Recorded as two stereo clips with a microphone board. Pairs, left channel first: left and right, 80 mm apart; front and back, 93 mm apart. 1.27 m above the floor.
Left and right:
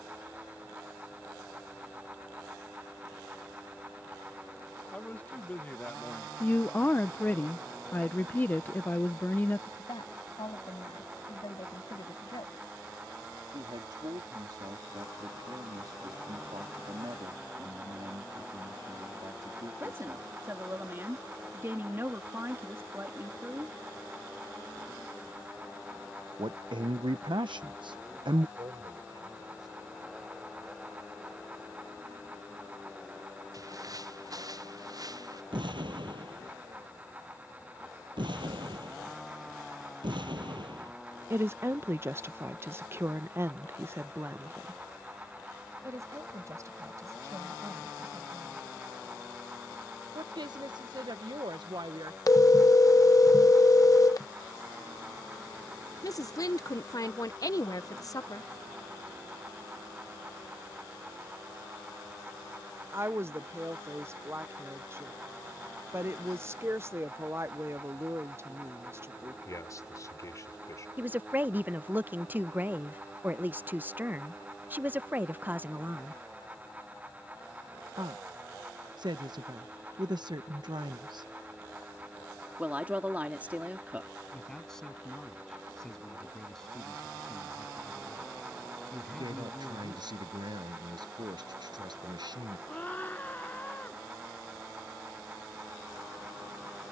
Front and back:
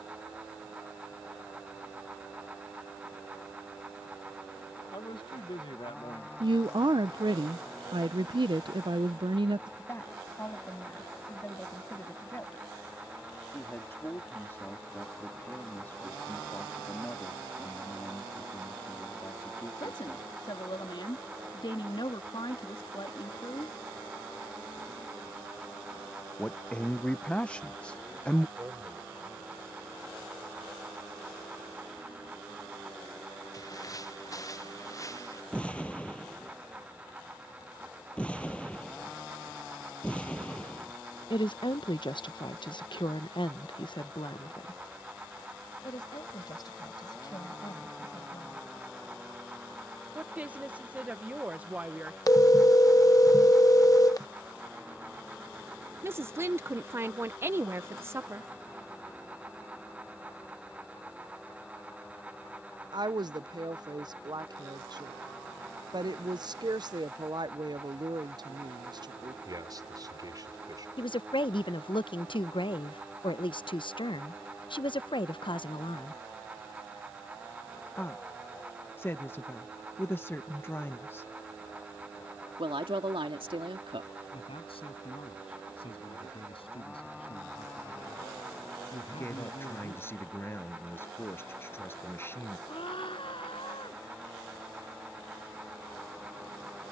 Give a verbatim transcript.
I was too busy that morning. You are pretty. I'd repeat it if I was burning up the back. All of them were, though they considered it a joke. He had told himself that the paleness was some fault of another, and the man taking the care about to do so. Listen, said the little man, gaining no reply to this polite inquiry. What angry passions, and It is amply justified to secure an end, he said blandly. It is amply justified to secure an end, he said blandly. What business is it of yours why we are... Missus Lynde couldn't find one anywhere for the supper. I was the pale-faced, black-haired chick, but it was scarcely a polite way of alluring to me, Mister Booth. Yes, the sagacious bishop. He was afraid even of looking too grave, or at least too stern. She was afraid of causing alarm. Ah, said Isabel, with a certain dryness. Well, I draw the line at stealing a cook. Without self-knowledge, says one of the greatest students of the human heart. Ruth gave up trying to see the ground and was forced to trust the machine.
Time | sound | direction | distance
4.9 | a man speaking | 25° left | ?
6.4 | a woman speaking | 155° left | ?
9.8 | a woman speaking | 65° left | ?
13.5 | a man speaking | 65° right | ?
19.8 | a woman speaking | 30° right | ?
26.4 | a man speaking | 75° right | ?
28.6 | a man speaking | 115° right | ?
33.5 | footsteps | 50° right | ?
35.5 | an explosion | 75° right | ?
41.3 | a woman speaking | 30° right | ?
45.8 | a woman speaking | 40° right | ?
50.1 | a woman speaking | 105° right | ?
52.3 | a phone ringing | 50° left | ?
56.0 | a woman speaking | 120° left | ?
62.9 | a woman speaking | 145° right | ?
69.5 | a man speaking | 135° left | ?
71.0 | a woman speaking | 25° right | ?
78.0 | a woman speaking | 65° right | ?
82.6 | a woman speaking | 160° right | ?
84.3 | a man speaking | 5° left | ?
89.1 | a man speaking | 65° right | ?
92.7 | a scream | 20° left | ?